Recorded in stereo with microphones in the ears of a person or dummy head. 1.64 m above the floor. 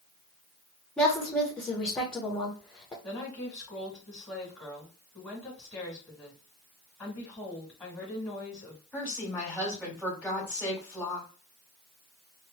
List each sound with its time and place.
1.0 s a woman speaking: 5° left (ahead or behind), 0.7 m
3.0 s a woman speaking: centre (ahead or behind), 1.9 m
8.9 s a woman speaking: 5° right (ahead or behind), 1.8 m